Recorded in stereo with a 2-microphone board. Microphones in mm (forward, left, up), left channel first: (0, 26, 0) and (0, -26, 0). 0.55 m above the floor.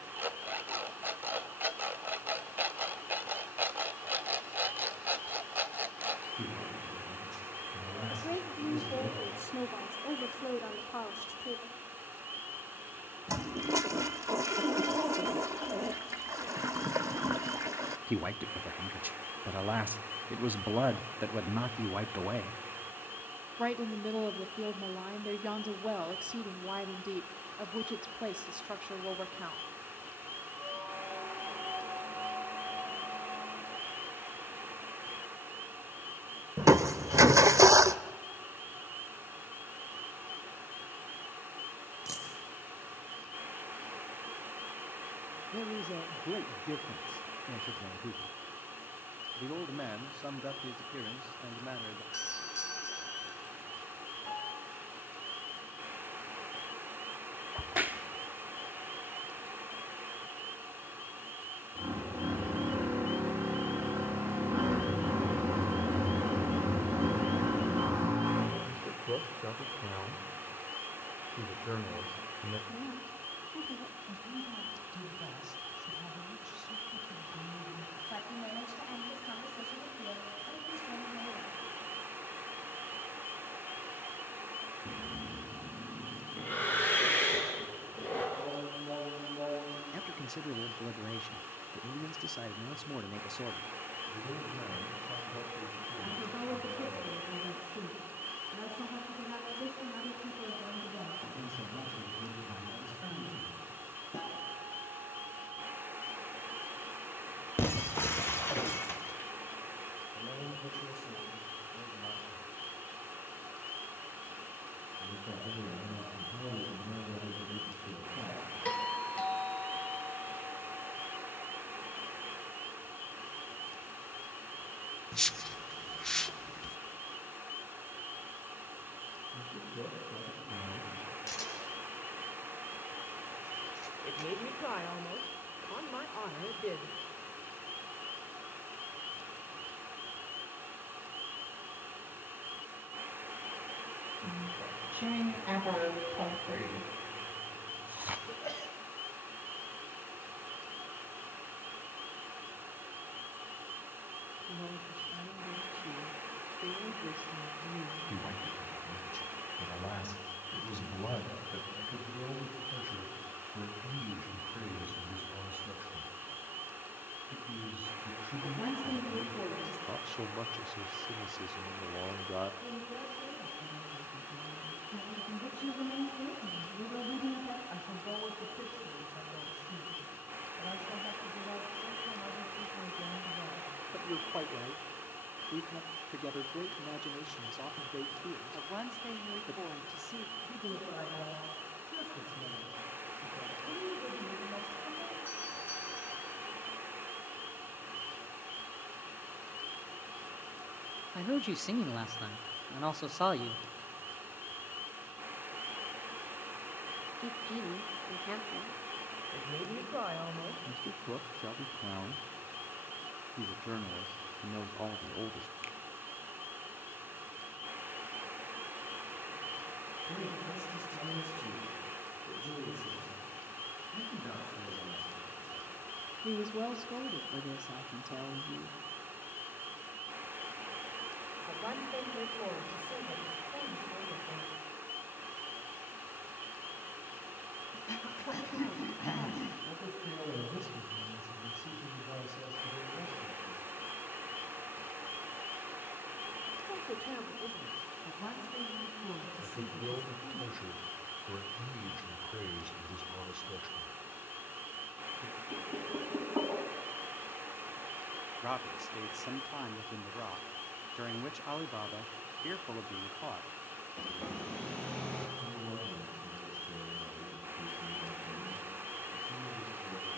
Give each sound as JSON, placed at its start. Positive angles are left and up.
{"t": 0.2, "sound": "an alarm clock", "side_deg": -40, "distance_m": 1.1}
{"t": 6.3, "sound": "a man speaking", "side_deg": 0, "distance_m": 9.0}
{"t": 8.1, "sound": "a woman speaking", "side_deg": 50, "distance_m": 1.5}
{"t": 13.3, "sound": "a toilet flushing", "side_deg": -80, "distance_m": 0.8}
{"t": 18.1, "sound": "a man speaking", "side_deg": -35, "distance_m": 0.7}
{"t": 23.6, "sound": "a woman speaking", "side_deg": -20, "distance_m": 0.9}
{"t": 30.6, "sound": "a squeak", "side_deg": -45, "distance_m": 4.5}
{"t": 36.6, "sound": "crushing", "side_deg": -85, "distance_m": 0.6}
{"t": 42.1, "sound": "a dropped coin", "side_deg": 75, "distance_m": 4.0}
{"t": 45.5, "sound": "a man speaking", "side_deg": 25, "distance_m": 0.7}
{"t": 49.4, "sound": "a man speaking", "side_deg": -15, "distance_m": 0.8}
{"t": 52.1, "sound": "a doorbell", "side_deg": 70, "distance_m": 4.5}
{"t": 54.3, "sound": "a piano", "side_deg": 65, "distance_m": 4.5}
{"t": 57.5, "sound": "a crack", "side_deg": -35, "distance_m": 1.3}
{"t": 61.8, "sound": "a drill", "side_deg": -80, "distance_m": 5.5}
{"t": 68.7, "sound": "a man speaking", "side_deg": 25, "distance_m": 1.4}
{"t": 72.7, "sound": "a woman speaking", "side_deg": 35, "distance_m": 1.2}
{"t": 74.1, "sound": "a woman speaking", "side_deg": -10, "distance_m": 3.0}
{"t": 78.1, "sound": "a woman speaking", "side_deg": 55, "distance_m": 5.0}
{"t": 84.8, "sound": "breathing", "side_deg": 35, "distance_m": 6.0}
{"t": 88.4, "sound": "singing", "side_deg": 30, "distance_m": 7.5}
{"t": 89.9, "sound": "a man speaking", "side_deg": 10, "distance_m": 0.6}
{"t": 94.1, "sound": "a man speaking", "side_deg": 45, "distance_m": 4.5}
{"t": 96.0, "sound": "a woman speaking", "side_deg": -45, "distance_m": 5.5}
{"t": 101.2, "sound": "a man speaking", "side_deg": -75, "distance_m": 5.0}
{"t": 104.1, "sound": "a guitar", "side_deg": 90, "distance_m": 6.5}
{"t": 107.6, "sound": "breaking glass", "side_deg": 50, "distance_m": 1.9}
{"t": 110.2, "sound": "a man speaking", "side_deg": 70, "distance_m": 3.5}
{"t": 115.0, "sound": "a man speaking", "side_deg": 50, "distance_m": 7.5}
{"t": 118.7, "sound": "a doorbell", "side_deg": 30, "distance_m": 2.5}
{"t": 125.1, "sound": "a whoosh", "side_deg": 10, "distance_m": 0.5}
{"t": 129.3, "sound": "a man speaking", "side_deg": 60, "distance_m": 9.0}
{"t": 131.3, "sound": "a camera shutter", "side_deg": 75, "distance_m": 7.5}
{"t": 134.0, "sound": "a woman speaking", "side_deg": 35, "distance_m": 1.8}
{"t": 144.2, "sound": "chewing", "side_deg": -35, "distance_m": 1.5}
{"t": 148.3, "sound": "a sneeze", "side_deg": 70, "distance_m": 3.5}
{"t": 154.5, "sound": "a woman speaking", "side_deg": -30, "distance_m": 1.4}
{"t": 158.1, "sound": "a man speaking", "side_deg": 45, "distance_m": 4.5}
{"t": 161.8, "sound": "a man speaking", "side_deg": -35, "distance_m": 4.0}
{"t": 168.4, "sound": "a woman speaking", "side_deg": 85, "distance_m": 10.0}
{"t": 169.9, "sound": "a man speaking", "side_deg": -5, "distance_m": 0.8}
{"t": 172.6, "sound": "a woman speaking", "side_deg": -35, "distance_m": 4.0}
{"t": 174.9, "sound": "a woman speaking", "side_deg": 35, "distance_m": 6.5}
{"t": 177.7, "sound": "a woman speaking", "side_deg": 60, "distance_m": 3.5}
{"t": 183.9, "sound": "a man speaking", "side_deg": -10, "distance_m": 1.1}
{"t": 188.5, "sound": "a woman speaking", "side_deg": -5, "distance_m": 1.2}
{"t": 190.4, "sound": "a man speaking", "side_deg": 70, "distance_m": 7.0}
{"t": 193.6, "sound": "a woman speaking", "side_deg": -60, "distance_m": 4.0}
{"t": 195.2, "sound": "a doorbell", "side_deg": 40, "distance_m": 3.0}
{"t": 201.2, "sound": "a man speaking", "side_deg": 0, "distance_m": 0.6}
{"t": 207.2, "sound": "a woman speaking", "side_deg": 25, "distance_m": 1.2}
{"t": 209.3, "sound": "a woman speaking", "side_deg": -55, "distance_m": 2.5}
{"t": 210.7, "sound": "a man speaking", "side_deg": 0, "distance_m": 1.0}
{"t": 215.6, "sound": "a finger snap", "side_deg": -45, "distance_m": 0.6}
{"t": 220.1, "sound": "a man speaking", "side_deg": 45, "distance_m": 8.0}
{"t": 226.2, "sound": "a woman speaking", "side_deg": -15, "distance_m": 1.2}
{"t": 231.5, "sound": "a woman speaking", "side_deg": -30, "distance_m": 3.0}
{"t": 237.7, "sound": "throat clearing", "side_deg": 70, "distance_m": 2.0}
{"t": 239.7, "sound": "a man speaking", "side_deg": 60, "distance_m": 4.5}
{"t": 246.7, "sound": "a man speaking", "side_deg": 35, "distance_m": 2.0}
{"t": 248.1, "sound": "a woman speaking", "side_deg": 50, "distance_m": 5.5}
{"t": 249.4, "sound": "a man speaking", "side_deg": -20, "distance_m": 2.0}
{"t": 255.5, "sound": "knocking", "side_deg": -85, "distance_m": 5.0}
{"t": 258.4, "sound": "a man speaking", "side_deg": 0, "distance_m": 0.7}
{"t": 264.0, "sound": "a hair dryer", "side_deg": 20, "distance_m": 4.5}
{"t": 265.4, "sound": "a man speaking", "side_deg": -5, "distance_m": 5.5}